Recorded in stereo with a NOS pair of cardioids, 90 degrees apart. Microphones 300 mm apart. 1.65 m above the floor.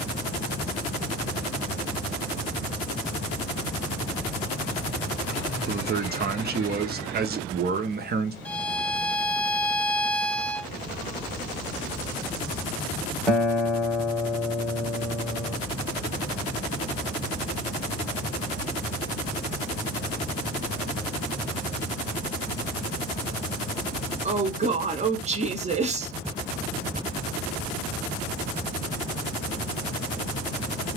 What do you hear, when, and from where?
5.7 s a man speaking: 35° right, 0.6 m
8.4 s a violin: 5° left, 0.6 m
13.3 s a guitar: straight ahead, 1.0 m
24.2 s a woman speaking: 25° right, 0.8 m